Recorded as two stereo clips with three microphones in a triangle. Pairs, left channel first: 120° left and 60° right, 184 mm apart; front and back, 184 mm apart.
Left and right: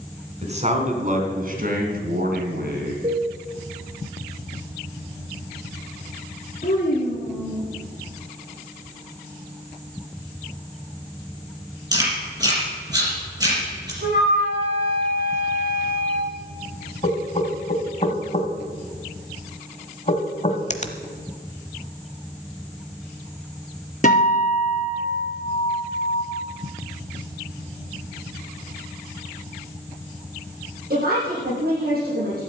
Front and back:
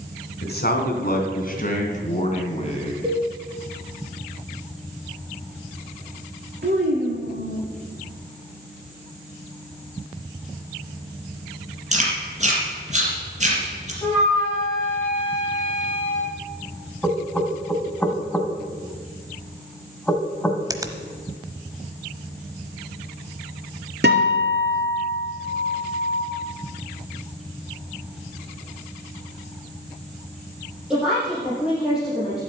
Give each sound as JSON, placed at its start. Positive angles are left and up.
{"t": 0.4, "sound": "a man speaking", "azimuth_deg": -10, "distance_m": 3.0}
{"t": 3.0, "sound": "a cowbell", "azimuth_deg": -110, "distance_m": 4.0}
{"t": 6.6, "sound": "a child speaking", "azimuth_deg": 160, "distance_m": 2.5}
{"t": 11.9, "sound": "chewing", "azimuth_deg": -130, "distance_m": 5.0}
{"t": 14.0, "sound": "a flute", "azimuth_deg": -65, "distance_m": 8.0}
{"t": 17.0, "sound": "knocking", "azimuth_deg": 80, "distance_m": 1.5}
{"t": 20.7, "sound": "a finger snap", "azimuth_deg": 125, "distance_m": 0.9}
{"t": 24.0, "sound": "a guitar", "azimuth_deg": 165, "distance_m": 4.0}
{"t": 30.9, "sound": "a woman speaking", "azimuth_deg": -95, "distance_m": 7.5}